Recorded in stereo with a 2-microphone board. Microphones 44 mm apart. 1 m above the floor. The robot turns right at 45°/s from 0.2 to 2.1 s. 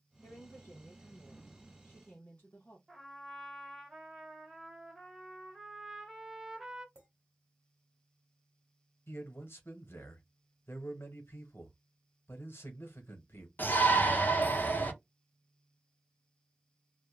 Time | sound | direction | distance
0.2 | a woman speaking | 55° left | 0.7 m
2.9 | a trumpet | 10° right (ahead or behind) | 0.7 m
7.0 | a clink | 65° left (ahead or behind) | 1.0 m
9.1 | a man speaking | 65° left (ahead or behind) | 1.0 m
13.6 | a shout | 50° left (ahead or behind) | 0.8 m